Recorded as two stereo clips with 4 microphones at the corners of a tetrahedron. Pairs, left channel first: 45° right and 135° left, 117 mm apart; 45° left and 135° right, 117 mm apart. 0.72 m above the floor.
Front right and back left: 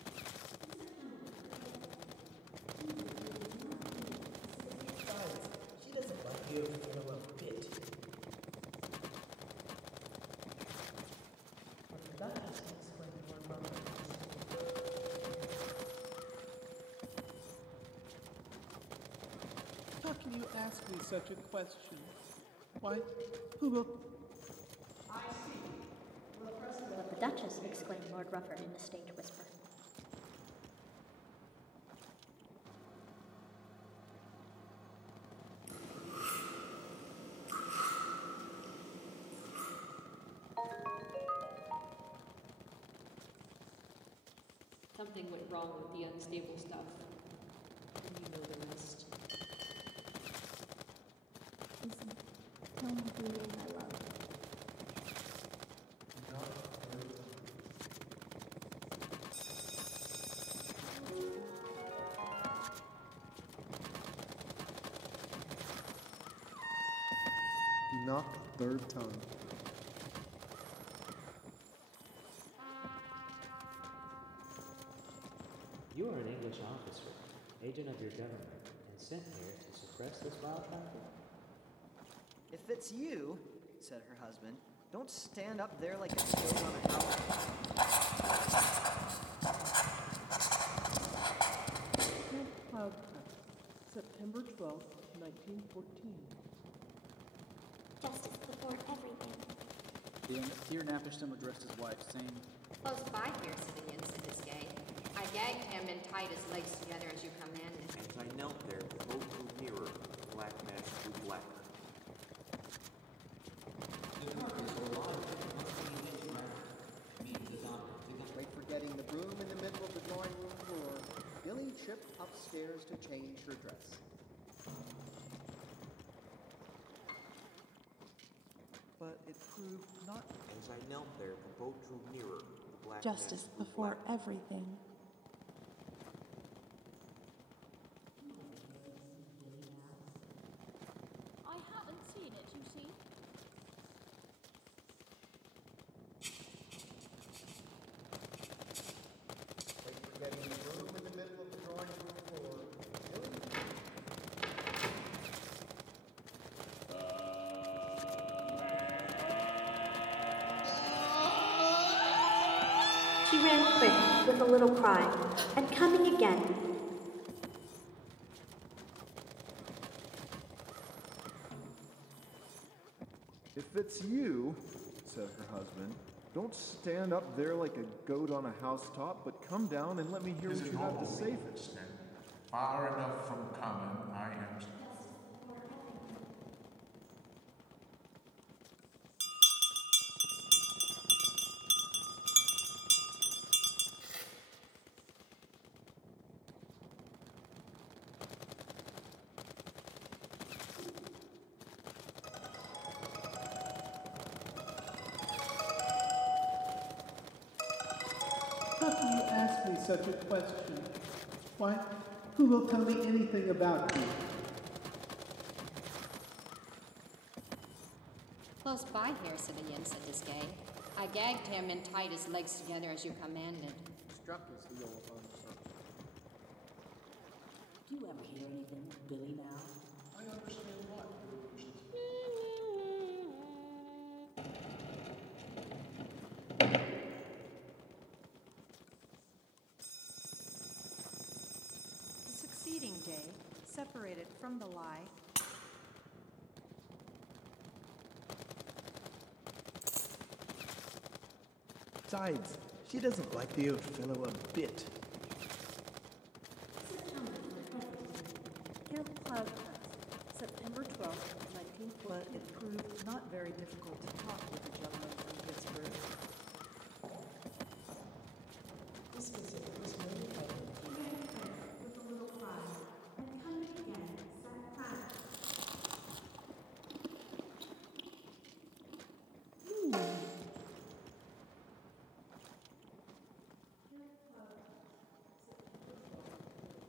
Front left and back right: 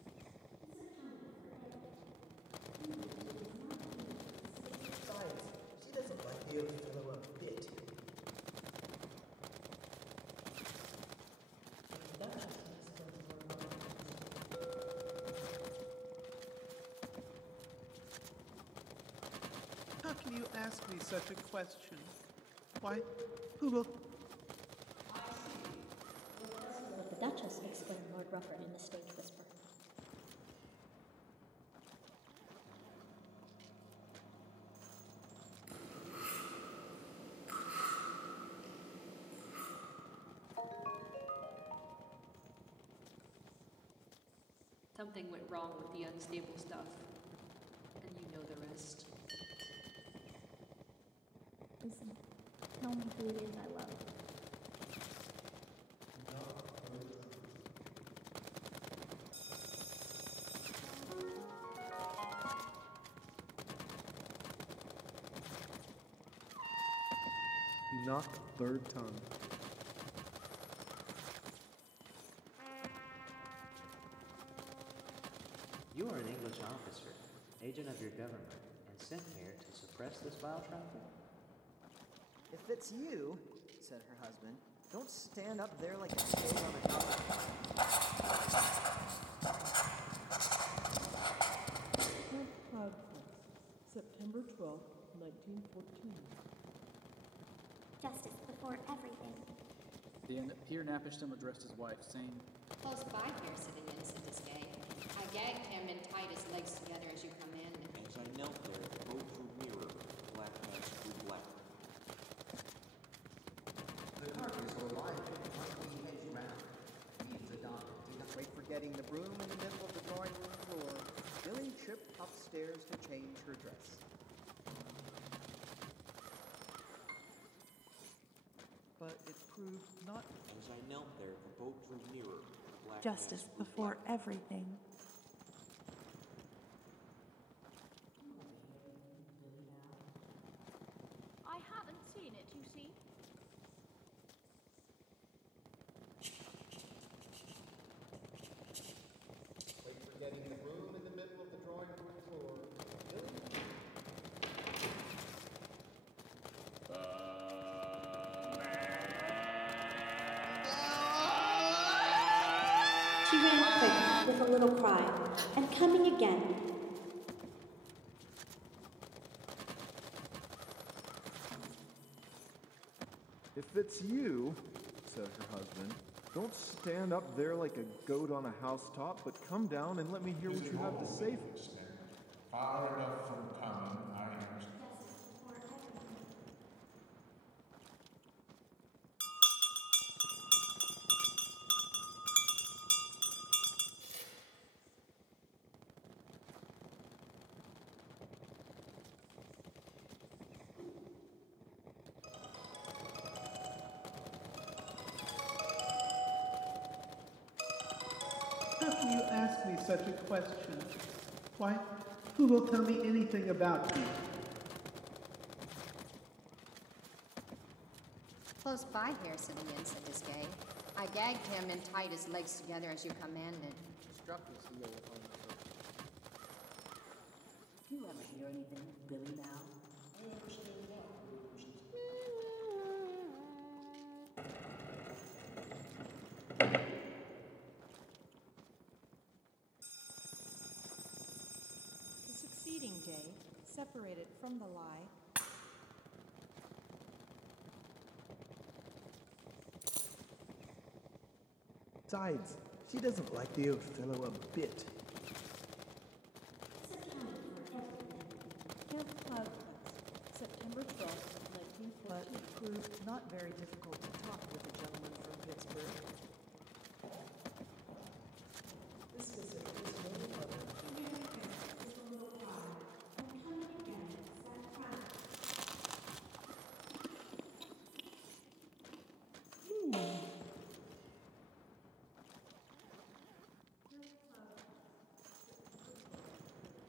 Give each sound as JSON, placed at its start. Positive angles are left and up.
{"t": 0.6, "sound": "a woman speaking", "azimuth_deg": 170, "distance_m": 7.5}
{"t": 5.0, "sound": "a man speaking", "azimuth_deg": 100, "distance_m": 2.5}
{"t": 11.9, "sound": "a woman speaking", "azimuth_deg": -105, "distance_m": 3.5}
{"t": 14.5, "sound": "a clink", "azimuth_deg": -35, "distance_m": 1.3}
{"t": 20.0, "sound": "a man speaking", "azimuth_deg": 140, "distance_m": 0.7}
{"t": 22.9, "sound": "a cowbell", "azimuth_deg": -145, "distance_m": 9.0}
{"t": 25.1, "sound": "a woman speaking", "azimuth_deg": 25, "distance_m": 7.5}
{"t": 27.0, "sound": "a woman speaking", "azimuth_deg": -125, "distance_m": 1.3}
{"t": 32.7, "sound": "a microwave", "azimuth_deg": 40, "distance_m": 1.4}
{"t": 35.7, "sound": "cutlery clinking", "azimuth_deg": 145, "distance_m": 9.0}
{"t": 40.6, "sound": "a ringtone", "azimuth_deg": 45, "distance_m": 0.6}
{"t": 45.0, "sound": "a woman speaking", "azimuth_deg": -45, "distance_m": 2.0}
{"t": 49.3, "sound": "a bell", "azimuth_deg": -45, "distance_m": 1.9}
{"t": 51.8, "sound": "a woman speaking", "azimuth_deg": 170, "distance_m": 1.1}
{"t": 56.1, "sound": "a man speaking", "azimuth_deg": 65, "distance_m": 5.0}
{"t": 59.3, "sound": "a bell", "azimuth_deg": -130, "distance_m": 1.3}
{"t": 60.8, "sound": "a ringtone", "azimuth_deg": 120, "distance_m": 2.5}
{"t": 66.5, "sound": "a trumpet", "azimuth_deg": -105, "distance_m": 2.0}
{"t": 67.9, "sound": "a man speaking", "azimuth_deg": -20, "distance_m": 0.7}
{"t": 72.6, "sound": "a trumpet", "azimuth_deg": 110, "distance_m": 1.7}
{"t": 75.9, "sound": "a man speaking", "azimuth_deg": 130, "distance_m": 1.3}
{"t": 82.5, "sound": "a man speaking", "azimuth_deg": -145, "distance_m": 0.7}
{"t": 86.1, "sound": "writing", "azimuth_deg": 0, "distance_m": 1.7}
{"t": 92.3, "sound": "a woman speaking", "azimuth_deg": -145, "distance_m": 0.9}
{"t": 98.0, "sound": "a woman speaking", "azimuth_deg": -65, "distance_m": 1.8}
{"t": 100.3, "sound": "a man speaking", "azimuth_deg": 180, "distance_m": 0.8}
{"t": 102.8, "sound": "a woman speaking", "azimuth_deg": -120, "distance_m": 2.0}
{"t": 108.0, "sound": "a man speaking", "azimuth_deg": -155, "distance_m": 2.0}
{"t": 114.2, "sound": "a man speaking", "azimuth_deg": -15, "distance_m": 5.0}
{"t": 118.3, "sound": "a man speaking", "azimuth_deg": -80, "distance_m": 1.0}
{"t": 124.7, "sound": "a snare drum", "azimuth_deg": 160, "distance_m": 3.5}
{"t": 127.1, "sound": "a piano", "azimuth_deg": -85, "distance_m": 0.7}
{"t": 129.0, "sound": "a woman speaking", "azimuth_deg": 110, "distance_m": 0.7}
{"t": 130.5, "sound": "a man speaking", "azimuth_deg": -100, "distance_m": 1.4}
{"t": 133.0, "sound": "a woman speaking", "azimuth_deg": 115, "distance_m": 0.7}
{"t": 138.2, "sound": "a man speaking", "azimuth_deg": 100, "distance_m": 5.5}
{"t": 141.4, "sound": "a woman speaking", "azimuth_deg": 125, "distance_m": 0.9}
{"t": 146.2, "sound": "writing", "azimuth_deg": -135, "distance_m": 1.9}
{"t": 149.8, "sound": "a man speaking", "azimuth_deg": -170, "distance_m": 3.0}
{"t": 153.5, "sound": "a cupboard door", "azimuth_deg": 35, "distance_m": 1.8}
{"t": 156.9, "sound": "a scream", "azimuth_deg": -50, "distance_m": 1.0}
{"t": 163.2, "sound": "a woman speaking", "azimuth_deg": -120, "distance_m": 2.0}
{"t": 165.4, "sound": "breathing", "azimuth_deg": 175, "distance_m": 0.9}
{"t": 171.5, "sound": "a snare drum", "azimuth_deg": -50, "distance_m": 1.6}
{"t": 173.6, "sound": "a man speaking", "azimuth_deg": 95, "distance_m": 0.5}
{"t": 180.5, "sound": "a man speaking", "azimuth_deg": -130, "distance_m": 4.5}
{"t": 184.8, "sound": "a woman speaking", "azimuth_deg": -55, "distance_m": 9.0}
{"t": 189.2, "sound": "a bell", "azimuth_deg": 125, "distance_m": 0.8}
{"t": 194.0, "sound": "tearing paper", "azimuth_deg": -145, "distance_m": 2.5}
{"t": 200.8, "sound": "a whoosh", "azimuth_deg": -35, "distance_m": 4.0}
{"t": 202.2, "sound": "a ringtone", "azimuth_deg": -105, "distance_m": 2.5}
{"t": 208.8, "sound": "a man speaking", "azimuth_deg": -60, "distance_m": 1.3}
{"t": 213.9, "sound": "snoring", "azimuth_deg": -135, "distance_m": 4.5}
{"t": 218.7, "sound": "a woman speaking", "azimuth_deg": 105, "distance_m": 1.0}
{"t": 224.1, "sound": "a man speaking", "azimuth_deg": -95, "distance_m": 1.1}
{"t": 227.9, "sound": "a man speaking", "azimuth_deg": -20, "distance_m": 1.9}
{"t": 230.1, "sound": "a man speaking", "azimuth_deg": 35, "distance_m": 4.0}
{"t": 231.9, "sound": "singing", "azimuth_deg": 160, "distance_m": 0.6}
{"t": 234.4, "sound": "a sliding door", "azimuth_deg": -25, "distance_m": 0.9}
{"t": 239.8, "sound": "a bell", "azimuth_deg": -85, "distance_m": 0.7}
{"t": 242.3, "sound": "a woman speaking", "azimuth_deg": -135, "distance_m": 1.0}
{"t": 245.3, "sound": "breaking glass", "azimuth_deg": -60, "distance_m": 1.5}
{"t": 249.8, "sound": "a dropped coin", "azimuth_deg": -170, "distance_m": 0.9}
{"t": 252.1, "sound": "a man speaking", "azimuth_deg": 50, "distance_m": 0.6}
{"t": 256.8, "sound": "a woman speaking", "azimuth_deg": 10, "distance_m": 8.0}
{"t": 258.9, "sound": "a woman speaking", "azimuth_deg": 65, "distance_m": 1.3}
{"t": 262.1, "sound": "a woman speaking", "azimuth_deg": 180, "distance_m": 1.2}
{"t": 267.0, "sound": "footsteps", "azimuth_deg": 60, "distance_m": 9.0}
{"t": 269.1, "sound": "a woman speaking", "azimuth_deg": -65, "distance_m": 3.5}
{"t": 270.8, "sound": "a woman speaking", "azimuth_deg": -110, "distance_m": 7.5}
{"t": 275.1, "sound": "chewing", "azimuth_deg": 140, "distance_m": 0.9}
{"t": 279.9, "sound": "a snare drum", "azimuth_deg": 75, "distance_m": 0.8}
{"t": 283.9, "sound": "a woman speaking", "azimuth_deg": 110, "distance_m": 8.5}